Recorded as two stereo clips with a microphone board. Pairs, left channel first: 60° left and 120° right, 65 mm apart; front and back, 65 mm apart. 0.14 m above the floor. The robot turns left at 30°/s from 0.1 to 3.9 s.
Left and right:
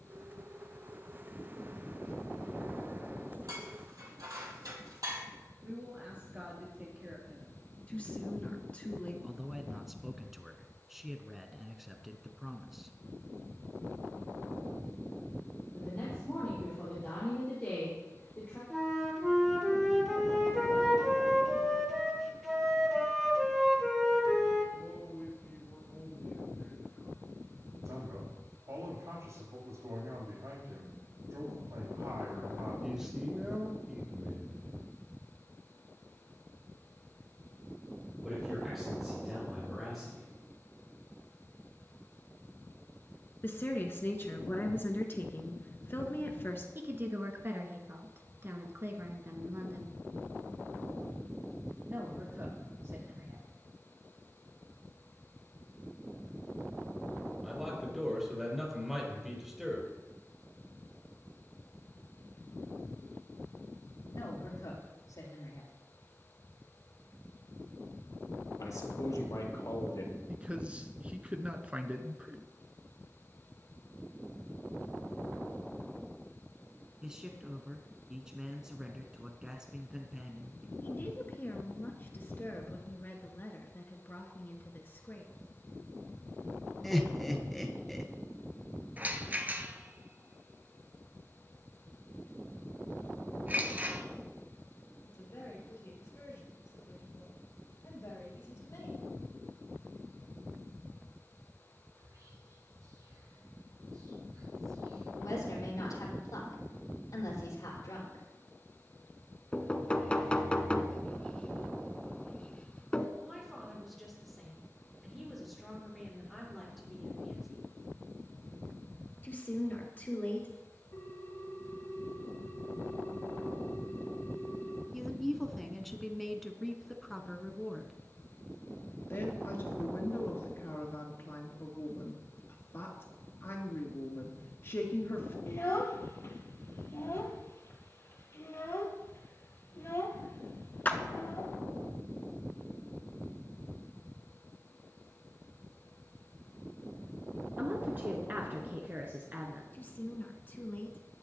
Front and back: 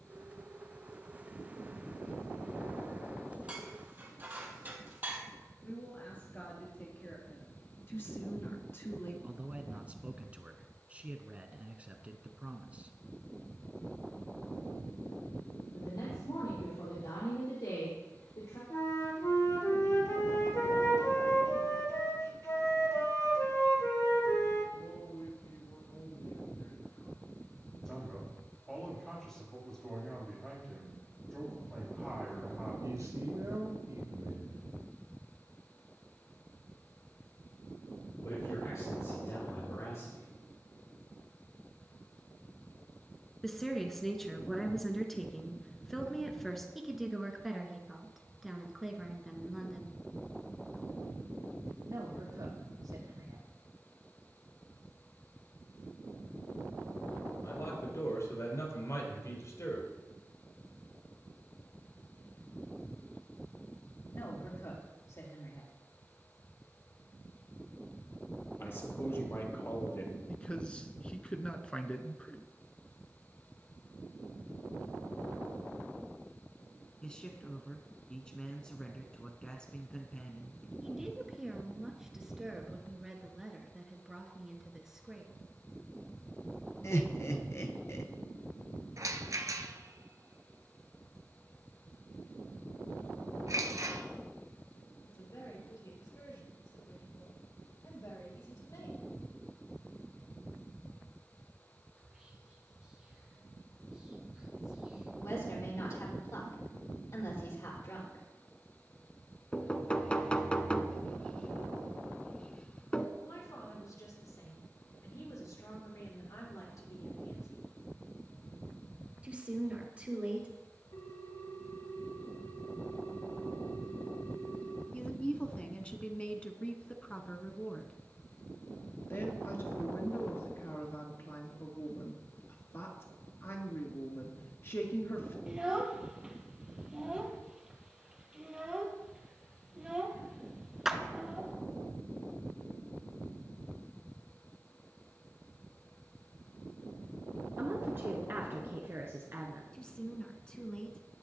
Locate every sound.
3.5 s dishes clattering: 110° right, 3 m; by 5.2 s 125° right, 3 m
5.6 s a woman speaking: 60° right, 3 m
7.9 s a woman speaking: 5° left, 2 m
9.2 s a man speaking: 160° left, 1.1 m
15.7 s a woman speaking: 5° right, 5 m
18.7 s a flute: 35° right, 2.5 m
24.8 s a man speaking: straight ahead, 2.5 m
27.9 s a man speaking: 85° right, 7 m
32.8 s a man speaking: 160° left, 3.5 m
38.2 s a man speaking: 30° right, 4.5 m
43.4 s a woman speaking: 85° left, 1.8 m
46.8 s a woman speaking: 95° right, 2.0 m
51.9 s a woman speaking: 165° right, 5 m
57.4 s a man speaking: 35° right, 4.5 m
64.1 s a woman speaking: 40° left, 5.5 m
68.6 s a man speaking: 45° left, 3 m
70.3 s a man speaking: 65° right, 1.3 m
77.0 s a man speaking: 60° right, 1.1 m
80.8 s a woman speaking: 100° left, 2 m
86.8 s laughter: 25° right, 1.9 m
89.0 s a rattle: straight behind, 1.0 m
95.0 s a woman speaking: 20° left, 6 m
102.0 s whispering: 105° right, 6 m
105.2 s a woman speaking: 40° left, 5 m
109.5 s knocking: 30° left, 0.8 m
113.2 s a woman speaking: 30° right, 5.5 m
119.2 s a woman speaking: 115° left, 3 m
120.9 s a ringtone: 5° left, 7 m
124.9 s a woman speaking: 25° right, 1.1 m
129.1 s a woman speaking: 30° left, 2.5 m
135.5 s a child speaking: 105° left, 1.9 m
140.8 s a clap: 100° left, 1.1 m
147.6 s a woman speaking: 155° right, 1.3 m
149.7 s a woman speaking: 60° left, 1.6 m